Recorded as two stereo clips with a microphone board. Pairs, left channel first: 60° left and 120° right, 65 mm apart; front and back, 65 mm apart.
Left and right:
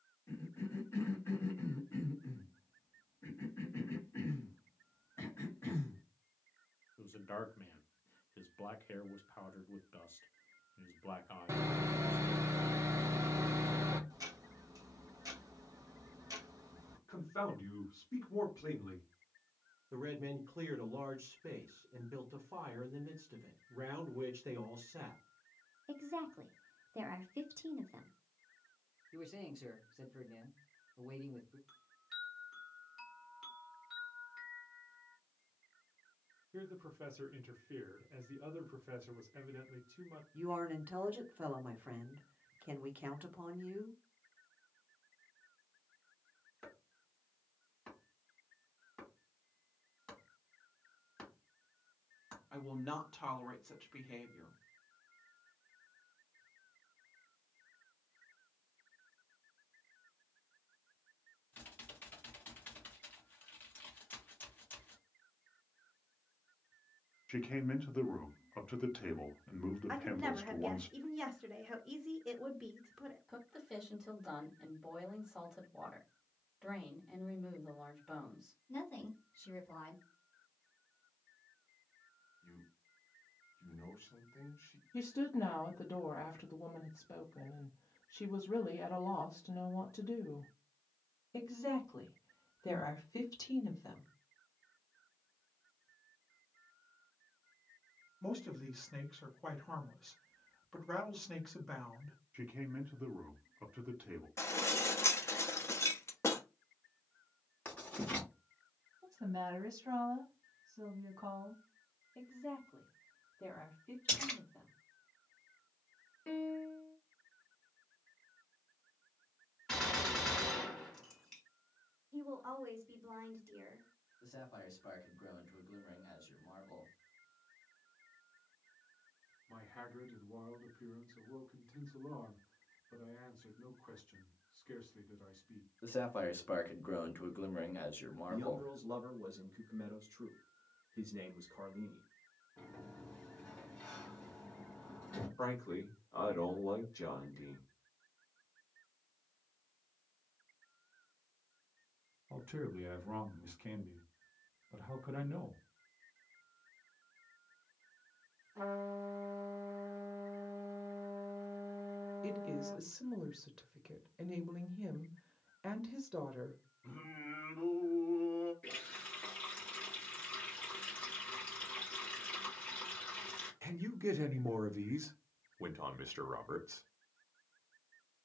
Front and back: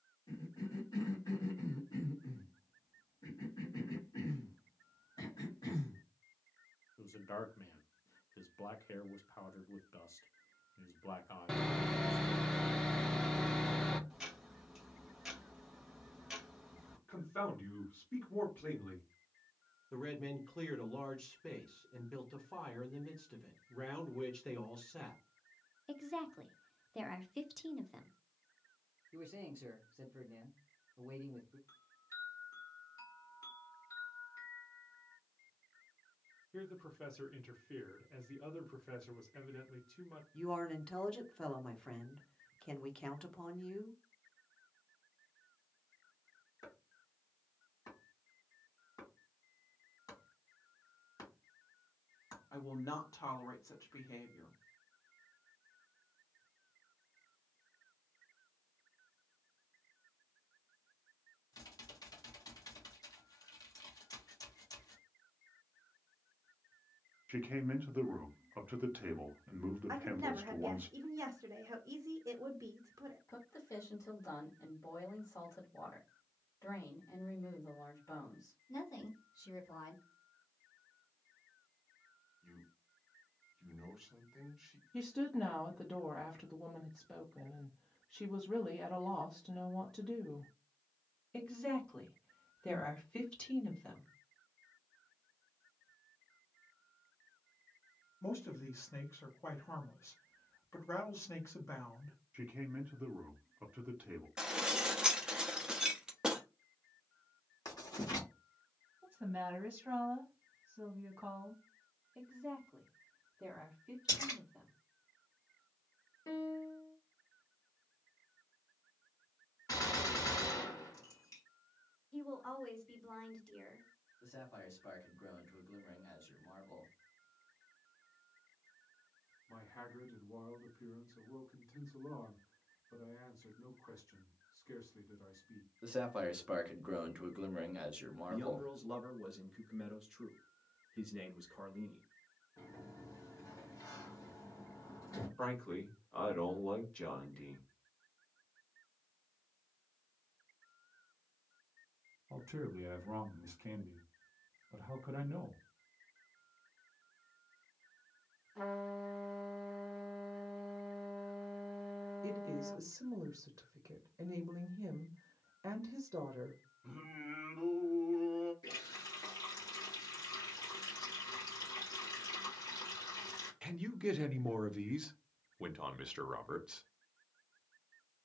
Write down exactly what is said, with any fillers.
He was a dark man. His black hair was powdered with dust, and his black eyes were Confound you! Speak more plainly. The red men cleared a large space and built a fire in the midst of it, round which they all sat. Exactly. There are fifteen of them. You were saying, sir, said Ferdinand, awaiting with... Here the professor interfered, as the other professor was evidently too much... You are an intelligent fellow, my friend. Can we count upon you? I will not tolerate such behavior. She came into the room, up to the table, and moved the pamphlets to one side. I could never have guessed, even yesterday, how easy it would be to put it. Cook the fish until done in boiling salted water. Drain and remove the large bones. Nothing, she replied. You, you know something? She... He stood now at the door after the woman had spoken, and she was really at a loss to know what to do. Exactly. There are fifteen of them. Most of these snakes are quite harmless, but rattlesnakes abound. She came into the room, up to the table. What's the matter, Estralla? Sylvia called. Exactly. There are fifteen of them. You will always be blind, dear. The sapphire spark had grown to a glimmering azure marble. My haggard and wild appearance awoke intense alarm, but I answered no question. Scarcely did I speak. The sapphire spark had grown to a glimmering azure marble. The young girl's lover was in Cucumetto's troop. His name was Carlini. Frankly, I don't like John Dean. How terribly I have wronged Miss Canby, but how could I know? It is a similar certificate enabling him and his daughter Can you get any more of these? Went on Mister Roberts.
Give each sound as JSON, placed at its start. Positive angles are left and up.
{"t": 0.3, "sound": "a cough", "azimuth_deg": 5, "distance_m": 1.6}
{"t": 7.0, "sound": "a man speaking", "azimuth_deg": 15, "distance_m": 0.6}
{"t": 11.5, "sound": "sawing", "azimuth_deg": -80, "distance_m": 0.6}
{"t": 14.1, "sound": "ticking", "azimuth_deg": -95, "distance_m": 0.8}
{"t": 17.1, "sound": "a man speaking", "azimuth_deg": 60, "distance_m": 1.3}
{"t": 19.9, "sound": "a man speaking", "azimuth_deg": -80, "distance_m": 0.8}
{"t": 25.9, "sound": "a woman speaking", "azimuth_deg": -90, "distance_m": 0.6}
{"t": 29.1, "sound": "a man speaking", "azimuth_deg": 170, "distance_m": 0.6}
{"t": 31.7, "sound": "a chime", "azimuth_deg": -35, "distance_m": 1.2}
{"t": 36.5, "sound": "a man speaking", "azimuth_deg": -80, "distance_m": 0.7}
{"t": 40.3, "sound": "a woman speaking", "azimuth_deg": -70, "distance_m": 0.7}
{"t": 46.6, "sound": "chopping", "azimuth_deg": -15, "distance_m": 1.8}
{"t": 52.5, "sound": "a woman speaking", "azimuth_deg": -25, "distance_m": 1.1}
{"t": 61.5, "sound": "typing on a keyboard", "azimuth_deg": -5, "distance_m": 0.8}
{"t": 67.3, "sound": "a man speaking", "azimuth_deg": 130, "distance_m": 0.6}
{"t": 69.9, "sound": "a woman speaking", "azimuth_deg": 155, "distance_m": 0.6}
{"t": 73.3, "sound": "a woman speaking", "azimuth_deg": -25, "distance_m": 1.3}
{"t": 78.7, "sound": "a woman speaking", "azimuth_deg": 0, "distance_m": 1.7}
{"t": 82.4, "sound": "a man speaking", "azimuth_deg": 100, "distance_m": 1.1}
{"t": 84.9, "sound": "a woman speaking", "azimuth_deg": 85, "distance_m": 0.7}
{"t": 91.3, "sound": "a woman speaking", "azimuth_deg": 70, "distance_m": 1.1}
{"t": 98.2, "sound": "a man speaking", "azimuth_deg": -25, "distance_m": 1.1}
{"t": 102.3, "sound": "a man speaking", "azimuth_deg": -150, "distance_m": 0.6}
{"t": 104.4, "sound": "dishes clattering", "azimuth_deg": 105, "distance_m": 0.6}
{"t": 107.7, "sound": "writing", "azimuth_deg": -5, "distance_m": 1.2}
{"t": 109.0, "sound": "a woman speaking", "azimuth_deg": -110, "distance_m": 0.9}
{"t": 112.2, "sound": "a woman speaking", "azimuth_deg": 105, "distance_m": 0.9}
{"t": 114.1, "sound": "a splash", "azimuth_deg": -15, "distance_m": 1.5}
{"t": 116.3, "sound": "a piano", "azimuth_deg": 0, "distance_m": 1.0}
{"t": 119.7, "sound": "a gunshot", "azimuth_deg": -20, "distance_m": 1.6}
{"t": 122.1, "sound": "a woman speaking", "azimuth_deg": -80, "distance_m": 1.0}
{"t": 124.2, "sound": "a man speaking", "azimuth_deg": 50, "distance_m": 1.5}
{"t": 129.5, "sound": "a man speaking", "azimuth_deg": -10, "distance_m": 1.9}
{"t": 135.8, "sound": "a man speaking", "azimuth_deg": 110, "distance_m": 0.7}
{"t": 138.3, "sound": "a man speaking", "azimuth_deg": -90, "distance_m": 1.4}
{"t": 142.6, "sound": "a sliding door", "azimuth_deg": -5, "distance_m": 1.8}
{"t": 145.4, "sound": "a man speaking", "azimuth_deg": 75, "distance_m": 1.3}
{"t": 152.3, "sound": "a man speaking", "azimuth_deg": -170, "distance_m": 0.8}
{"t": 158.6, "sound": "a trumpet", "azimuth_deg": -90, "distance_m": 1.3}
{"t": 162.2, "sound": "a woman speaking", "azimuth_deg": 160, "distance_m": 0.7}
{"t": 166.8, "sound": "singing", "azimuth_deg": 105, "distance_m": 1.0}
{"t": 168.6, "sound": "a running tap", "azimuth_deg": -10, "distance_m": 1.3}
{"t": 173.6, "sound": "a man speaking", "azimuth_deg": -105, "distance_m": 0.5}